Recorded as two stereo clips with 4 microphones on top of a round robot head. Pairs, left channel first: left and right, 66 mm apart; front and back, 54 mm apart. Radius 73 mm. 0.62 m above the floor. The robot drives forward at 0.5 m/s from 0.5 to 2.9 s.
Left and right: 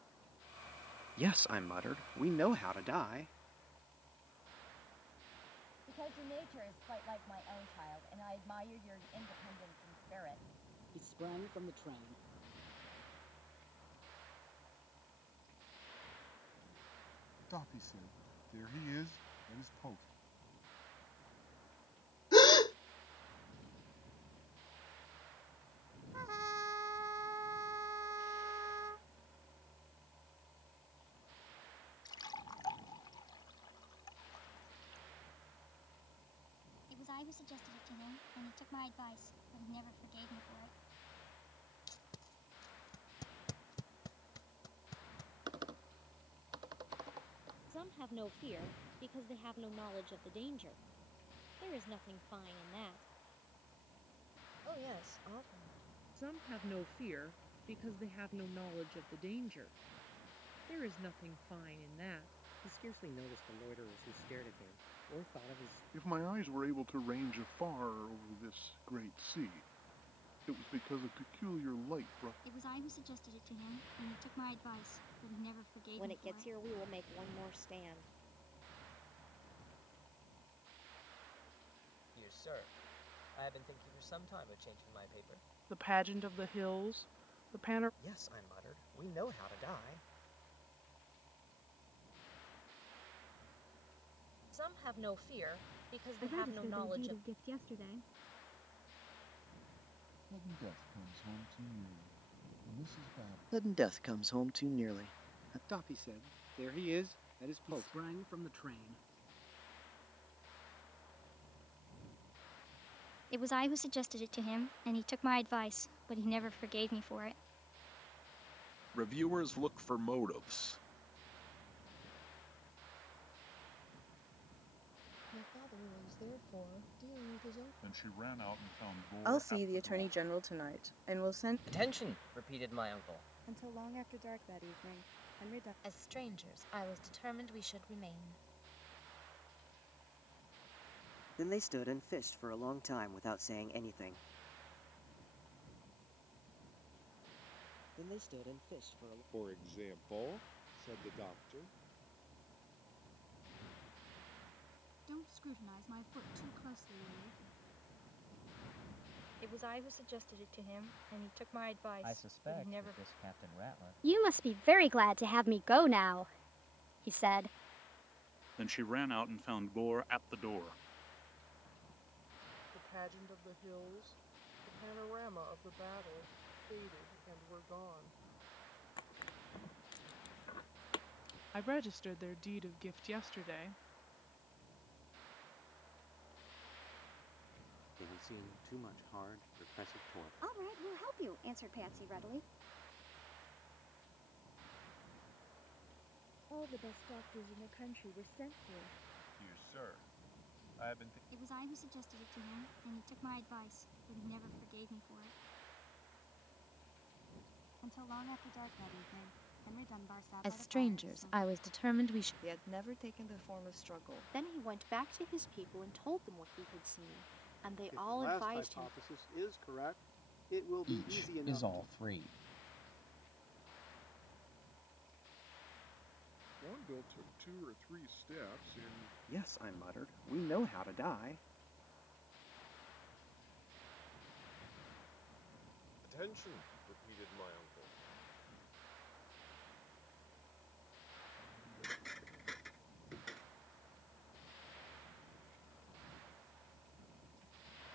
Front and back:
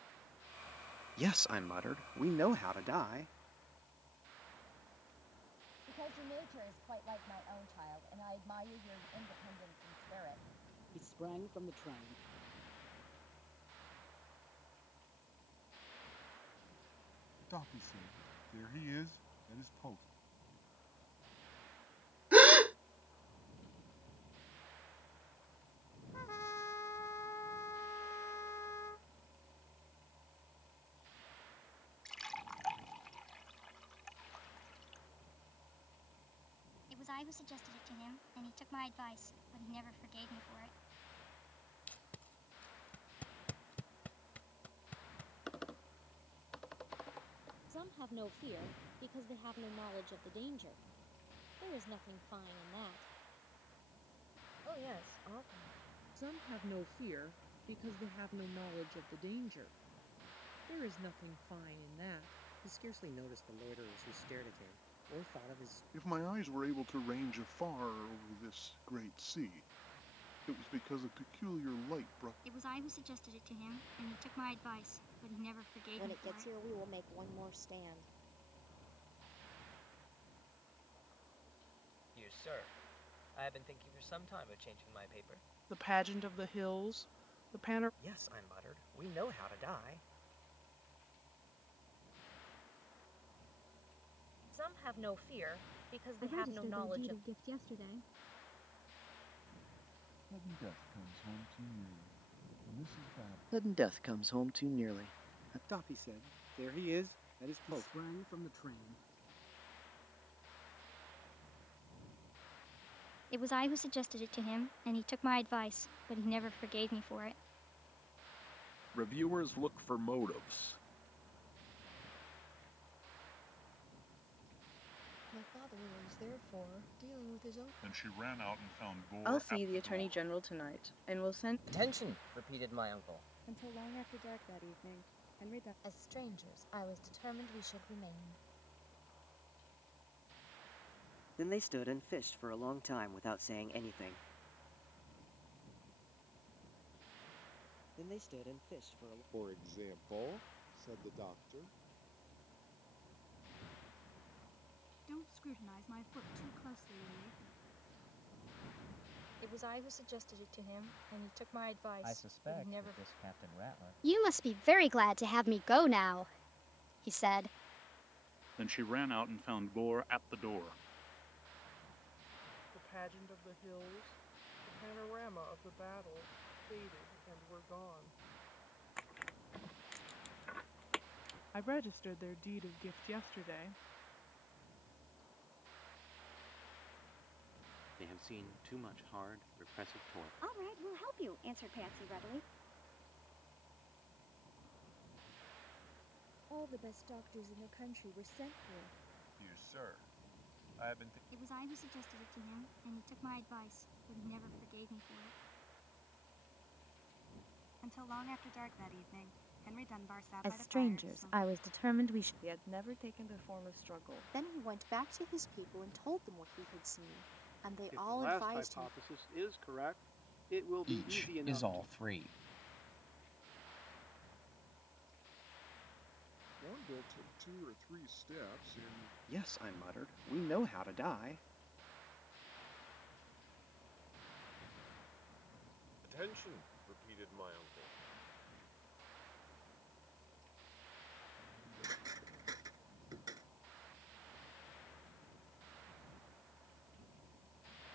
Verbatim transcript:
Yes, I muttered. We know how to die. Because your nature is quite like my own, child, and I admire your independence and spirit. He sprang from the train. Stop, he said. There he is, at his post. It was I who suggested it to him, and he took my advice, but he never forgave me for it. Some have no fear because they have no knowledge of the danger. There is nothing fine in that. Oh yes, often. Some have no fear because they have no knowledge of the danger. There is nothing fine in that. He scarcely noticed the loiterers who stared at him, or thought of his... If my eyes were able to range afar over this great sea, it was because a peculiar light brought... It was I who suggested it to him, and he took my advice, but he never forgave me for it. When it gets here, we will make one more stand. Dear sir, I have been thinking for some time of changing my paper. The pageant of the hills, the panorama... Yes, I muttered. We know how to die. Some have no fear because they I have no knowledge of... gift yesterday. Sudden death comes home too nearly. Missus Babbitt. Sudden death comes home too nearly. Stop, he said. There he is, at his post. He sprang from the train. It was I who suggested it to him, and he took my advice, but he never forgave me for it. Reviewers look for motives. My father was therefore dealing with his own... And she ran out and found Gore. I'll see the Attorney General tonight, and we'll send... Attention, repeated my uncle. Until long after dark that evening, Henry Dun... As strangers, I was determined we should remain. Then they stood and fished for a long time without saying anything. Then they stood and fished for a... For example, said the doctor. Don't scrutinize my foot too closely, will you? It was I who suggested it to him, and he took my advice. I suspect never... that this Captain Rattler... You must be very glad to have me go now, he said. Then she ran out and found Gore at the door. The pageant of the hills, the panorama of the battle, faded and were gone. I registered their deed of gift yesterday. They have seen too much hard, repressive torture. All right, we'll help you, answered Patsy readily. All the best doctors in the country were sent for. Dear sir, I have been... It was I who suggested it to him, and he took my advice, but he never forgave me for it. Until long after dark that evening, Henry Dunbar sat by the fire. As strangers, I was determined we should... He had never taken the form of struggle. Then he went back to his people and told them what he had seen, and they if all the advised him... If the last hypothesis is correct, it will be Each easy enough is all three. Warnville took two or three steps and... Yes, I muttered. We know how to die. Attention, repeated my uncle.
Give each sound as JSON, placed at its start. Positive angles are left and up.
{"t": 1.2, "sound": "a man speaking", "azimuth_deg": -85}
{"t": 5.9, "sound": "a woman speaking", "azimuth_deg": -170}
{"t": 10.9, "sound": "a man speaking", "azimuth_deg": -95}
{"t": 17.5, "sound": "a man speaking", "azimuth_deg": 45}
{"t": 22.3, "sound": "a gasp", "azimuth_deg": 115}
{"t": 26.1, "sound": "a trumpet", "azimuth_deg": -50}
{"t": 32.0, "sound": "a splash", "azimuth_deg": 85}
{"t": 36.9, "sound": "a woman speaking", "azimuth_deg": 85}
{"t": 41.9, "sound": "tape being pulled", "azimuth_deg": 65}
{"t": 45.5, "sound": "typing on a keyboard", "azimuth_deg": -80}
{"t": 47.7, "sound": "a woman speaking", "azimuth_deg": -170}
{"t": 54.6, "sound": "a woman speaking", "azimuth_deg": -120}
{"t": 56.2, "sound": "a woman speaking", "azimuth_deg": -170}
{"t": 62.6, "sound": "a man speaking", "azimuth_deg": 155}
{"t": 65.9, "sound": "a man speaking", "azimuth_deg": -95}
{"t": 72.4, "sound": "a woman speaking", "azimuth_deg": 105}
{"t": 76.0, "sound": "a woman speaking", "azimuth_deg": -170}
{"t": 82.2, "sound": "a man speaking", "azimuth_deg": 70}
{"t": 85.7, "sound": "a woman speaking", "azimuth_deg": -105}
{"t": 88.0, "sound": "a man speaking", "azimuth_deg": 135}
{"t": 94.5, "sound": "a woman speaking", "azimuth_deg": -120}
{"t": 96.2, "sound": "a woman speaking", "azimuth_deg": -150}
{"t": 100.3, "sound": "a man speaking", "azimuth_deg": -105}
{"t": 103.5, "sound": "a man speaking", "azimuth_deg": -155}
{"t": 105.7, "sound": "a man speaking", "azimuth_deg": -155}
{"t": 107.7, "sound": "a man speaking", "azimuth_deg": -20}
{"t": 113.3, "sound": "a woman speaking", "azimuth_deg": 20}
{"t": 118.9, "sound": "a man speaking", "azimuth_deg": 20}
{"t": 125.3, "sound": "a woman speaking", "azimuth_deg": 100}
{"t": 127.8, "sound": "a man speaking", "azimuth_deg": 95}
{"t": 129.2, "sound": "a woman speaking", "azimuth_deg": -65}
{"t": 131.7, "sound": "a man speaking", "azimuth_deg": -175}
{"t": 133.5, "sound": "a woman speaking", "azimuth_deg": -45}
{"t": 135.8, "sound": "a woman speaking", "azimuth_deg": -5}
{"t": 141.4, "sound": "a man speaking", "azimuth_deg": 50}
{"t": 148.0, "sound": "a man speaking", "azimuth_deg": -90}
{"t": 149.3, "sound": "a man speaking", "azimuth_deg": 180}
{"t": 155.1, "sound": "a woman speaking", "azimuth_deg": -80}
{"t": 159.4, "sound": "a woman speaking", "azimuth_deg": -155}
{"t": 162.0, "sound": "a man speaking", "azimuth_deg": -140}
{"t": 164.0, "sound": "a woman speaking", "azimuth_deg": -95}
{"t": 168.6, "sound": "a man speaking", "azimuth_deg": -170}
{"t": 172.7, "sound": "a woman speaking", "azimuth_deg": -70}
{"t": 179.0, "sound": "crushing", "azimuth_deg": 85}
{"t": 181.5, "sound": "a woman speaking", "azimuth_deg": 0}
{"t": 188.0, "sound": "a man speaking", "azimuth_deg": 110}
{"t": 190.4, "sound": "a woman speaking", "azimuth_deg": -130}
{"t": 196.5, "sound": "a woman speaking", "azimuth_deg": 155}
{"t": 199.4, "sound": "a man speaking", "azimuth_deg": 150}
{"t": 201.3, "sound": "a woman speaking", "azimuth_deg": -135}
{"t": 207.8, "sound": "a woman speaking", "azimuth_deg": 75}
{"t": 210.4, "sound": "a woman speaking", "azimuth_deg": 170}
{"t": 212.4, "sound": "a woman speaking", "azimuth_deg": -170}
{"t": 214.3, "sound": "a woman speaking", "azimuth_deg": -160}
{"t": 217.9, "sound": "a man speaking", "azimuth_deg": 125}
{"t": 220.9, "sound": "a man speaking", "azimuth_deg": 85}
{"t": 226.6, "sound": "a man speaking", "azimuth_deg": -155}
{"t": 229.3, "sound": "a man speaking", "azimuth_deg": 70}
{"t": 236.0, "sound": "a man speaking", "azimuth_deg": 135}
{"t": 241.4, "sound": "dishes clattering", "azimuth_deg": 175}